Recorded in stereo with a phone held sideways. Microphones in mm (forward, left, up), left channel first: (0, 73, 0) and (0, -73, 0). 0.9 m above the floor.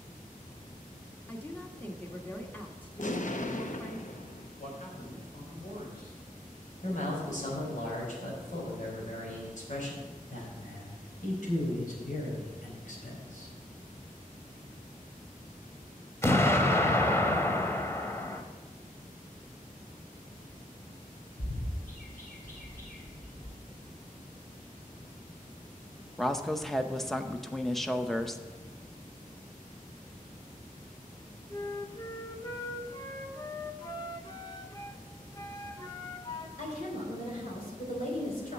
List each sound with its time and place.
1.3 s a woman speaking: 15° left (ahead or behind), 1.3 m
3.0 s an explosion: 60° left (ahead or behind), 0.8 m
4.6 s a man speaking: 80° left, 4 m
6.8 s a man speaking: 65° left (ahead or behind), 4 m
10.3 s a man speaking: 70° left (ahead or behind), 4 m
16.2 s an explosion: 20° left (ahead or behind), 0.9 m
21.4 s a bird: 80° left, 5 m
26.2 s a woman speaking: centre (ahead or behind), 0.7 m
31.5 s a flute: 25° left (ahead or behind), 0.8 m
36.6 s a woman speaking: 70° left (ahead or behind), 3 m